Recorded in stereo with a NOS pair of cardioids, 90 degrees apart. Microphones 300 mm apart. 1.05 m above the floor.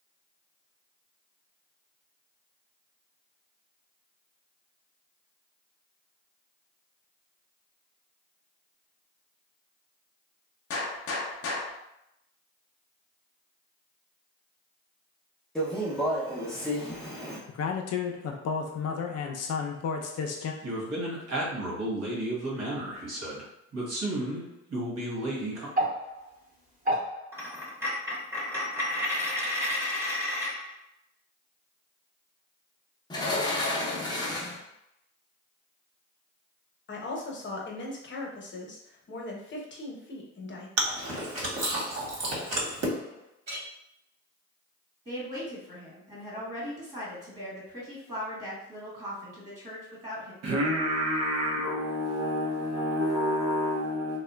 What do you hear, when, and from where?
10.7 s a gunshot: 50° left, 0.6 m
15.6 s a man speaking: straight ahead, 0.6 m
17.5 s a man speaking: 60° left, 0.5 m
20.6 s a man speaking: 60° right, 1.2 m
25.8 s ticking: 30° right, 1.1 m
27.3 s a dropped coin: 10° right, 1.0 m
33.1 s a sliding door: 15° left, 0.7 m
36.9 s a woman speaking: 40° left, 0.9 m
40.8 s chewing: 55° right, 1.2 m
43.5 s a clink: 35° right, 1.3 m
45.0 s a woman speaking: 25° right, 1.5 m
50.4 s singing: 60° right, 0.7 m